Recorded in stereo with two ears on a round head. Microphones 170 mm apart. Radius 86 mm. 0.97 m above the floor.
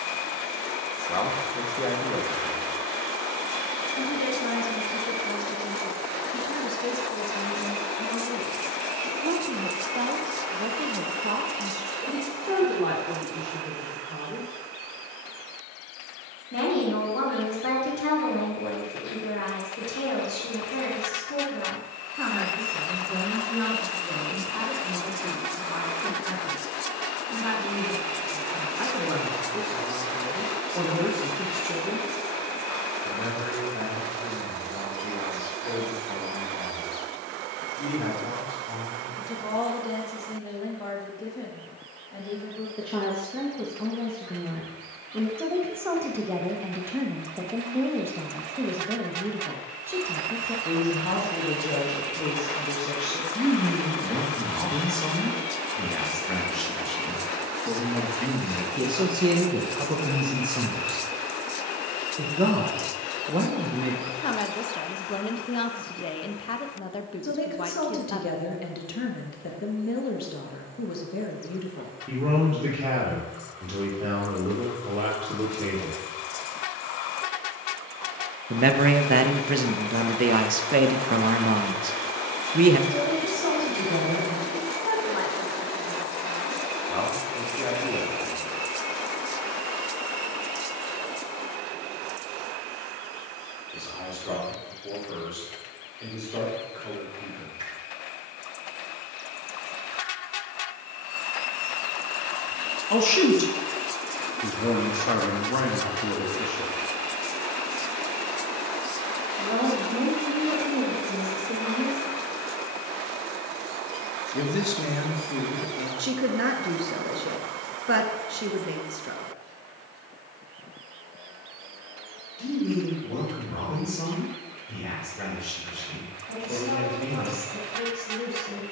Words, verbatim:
Well, what's the idea? Everyday science and official constitution. United States courts are using it now rules. Ultimate science, working with thought and... It is so delightful that you should visit the college. Many an old woman was led to tell the lame boy with the eager eyes the tales she had heard as a schoolgirl. However, the seven burning beyond explosions had its mother beat to buy a quick effort. And that means I can run hospitals, or nurse and teach children. But never is that experience while we are old for a long time. We have once on. He took all the dances Lena Lingard would give him, and even proved the child's strength was almost born. So they consulted together and determined that the miller's daughter, who was very beautiful, should take her place. It was impossible to judge a case under such circumstances. You mean modern science? He asked French question, for he had dreamed that he associated with Republicans and sinners. But God, why did he make... Comrade Bristow was blown into the office today in patent leather boots. So they consulted together and determined that the miller's daughter, who was very beautiful. He roamed the cabin until he found a little collapsible table. The memory of that imprisonment under the ice faded from our minds. We have... So they consulted together and... It's so delightful that you should visit the college. Well, what's the idea? His eyes dropped before hers, and his dark color deepened. I'll shoot! His warning siren rang out the other official. Well, no fewer amenities, Sylvius. Give this man food and... She could not do so as yet, but she would make the struggle. Do you mean welcome Robinson? He asked rather sheepishly. It's not the voice that breaks loose in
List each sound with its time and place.
1.1 s a man speaking: 20° left (ahead or behind), 1.0 m
4.0 s a woman speaking: 50° left (ahead or behind), 1.2 m
9.0 s a woman speaking: 40° right (ahead or behind), 0.6 m
12.0 s a woman speaking: 15° left (ahead or behind), 2.5 m
16.5 s a woman speaking: 60° left (ahead or behind), 2 m
22.1 s a woman speaking: centre (ahead or behind), 2 m
28.8 s a man speaking: 5° right (ahead or behind), 1.0 m
33.0 s a man speaking: 70° left (ahead or behind), 2.5 m
39.2 s a woman speaking: 20° left (ahead or behind), 1.3 m
42.8 s a woman speaking: centre (ahead or behind), 1.0 m
45.4 s a woman speaking: 10° right (ahead or behind), 0.8 m
50.6 s a woman speaking: 45° left (ahead or behind), 1.5 m
53.3 s a man speaking: 5° left (ahead or behind), 1.3 m
58.8 s a man speaking: 25° right (ahead or behind), 1.0 m
64.2 s a woman speaking: 30° left (ahead or behind), 0.6 m
67.2 s a woman speaking: 55° left (ahead or behind), 1.2 m
72.1 s a man speaking: 30° right (ahead or behind), 1.2 m
78.5 s a man speaking: 50° right (ahead or behind), 0.5 m
82.9 s a woman speaking: 75° left (ahead or behind), 3 m
84.5 s a woman speaking: 60° left (ahead or behind), 2 m
86.9 s a man speaking: centre (ahead or behind), 1.3 m
93.7 s a man speaking: 20° left (ahead or behind), 2.5 m
97.6 s a whoosh: 25° right (ahead or behind), 1.2 m
102.9 s a man speaking: 40° left (ahead or behind), 1.1 m
109.4 s a woman speaking: 40° right (ahead or behind), 1.7 m
114.3 s a man speaking: 60° left (ahead or behind), 1.0 m
116.0 s a woman speaking: 60° right (ahead or behind), 0.8 m
122.4 s a man speaking: 45° left (ahead or behind), 3 m
126.3 s a woman speaking: 75° left (ahead or behind), 3.5 m